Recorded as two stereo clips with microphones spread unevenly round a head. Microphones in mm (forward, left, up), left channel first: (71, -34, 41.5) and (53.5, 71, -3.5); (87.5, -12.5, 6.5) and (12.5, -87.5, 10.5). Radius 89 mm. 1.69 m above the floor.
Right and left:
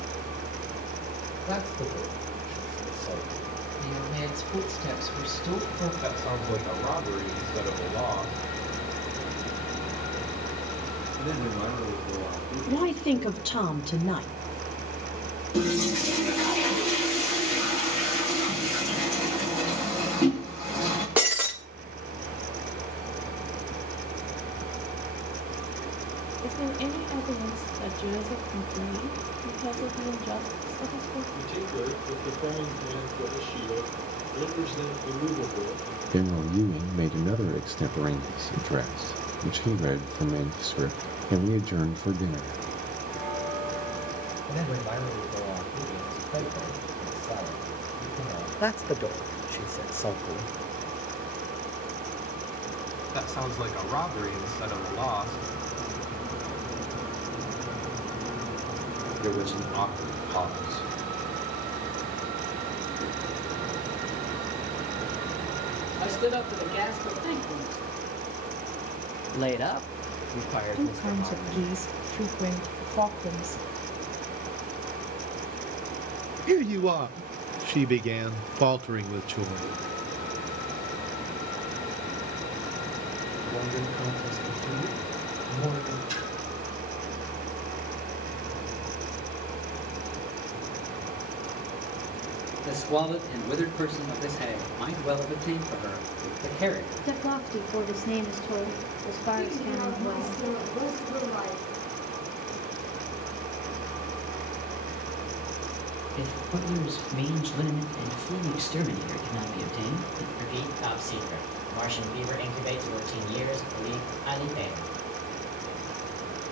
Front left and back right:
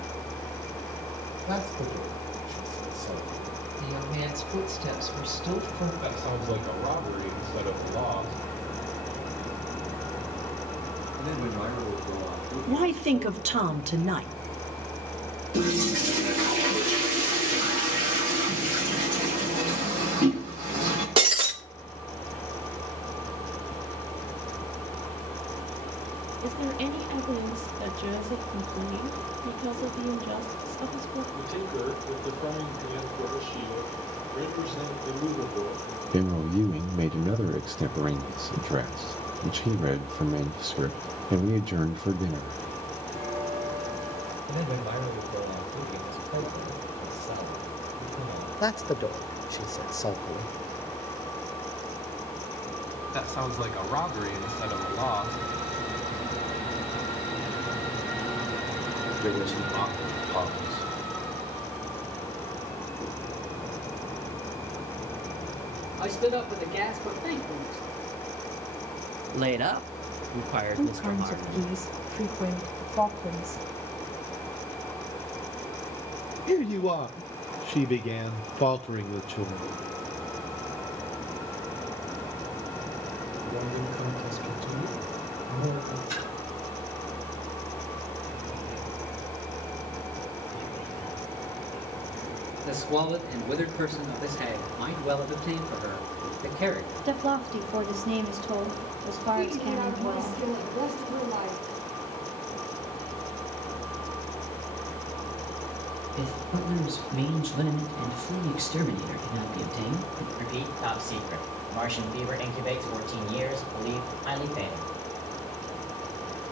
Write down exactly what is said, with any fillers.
That's the door, she said sulkily. The young man's footsteps were still firm. That sounds like a robbery instead of a loss. And then when Myra would go on cooking, why think of Tom tonight? Is there any evidence that Joseph complained because of the injustice of his work? The tinker with the frying pan for the shield renders them immovable. General Ewing made another extemporaneous address, which he read from manuscript, and we adjourned for dinner. And then when Myra would go on eating his plaything in the cellar, he'd come out. That's the door, she said sulkily. That sounds like a robbery instead of a loss. There was an awkward pause. I stood up with a gasp of thankfulness. Laid up, inquired Mister Two kinds of geese frequent the Falklands. Here you are, she began, faltering with joy. The wandering contest continued. More than the squalid and withered person of this hag might well have obtained for her the carriage. Step lofty, for this name is told, as far as can well. If Butler's mange liniment and flea exterminator cannot be obtained, repeat, top secret. Martian fever incubates fourteen years, believe, highly fatal.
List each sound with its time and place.
1.5 s a man speaking: 170° right, 8.5 m
3.8 s a woman speaking: 170° right, 7.5 m
6.0 s a man speaking: 140° right, 5 m
11.2 s a man speaking: 155° left, 3.5 m
12.7 s a woman speaking: 130° right, 1.3 m
15.5 s a toilet flushing: 165° right, 3.5 m
21.2 s breaking glass: 165° right, 1.2 m
26.4 s a woman speaking: 150° right, 1.9 m
31.3 s a man speaking: 160° left, 4 m
36.1 s a man speaking: 155° left, 0.5 m
43.1 s a bell: 175° left, 8.5 m
44.5 s a man speaking: 125° right, 7 m
48.6 s a man speaking: 15° right, 0.8 m
53.1 s a man speaking: 25° right, 1.9 m
59.2 s a man speaking: 145° left, 4 m
66.0 s a man speaking: 155° left, 4.5 m
69.3 s a woman speaking: 135° right, 0.8 m
70.8 s a woman speaking: 145° left, 0.9 m
76.5 s a man speaking: 95° left, 0.5 m
83.5 s a man speaking: 135° right, 7 m
86.1 s a splash: 150° left, 5 m
92.7 s a man speaking: 175° right, 2.5 m
97.0 s a woman speaking: 110° right, 2.5 m
99.3 s a woman speaking: 115° right, 4.5 m
106.2 s a man speaking: 175° right, 6 m
110.3 s a man speaking: 155° left, 7.5 m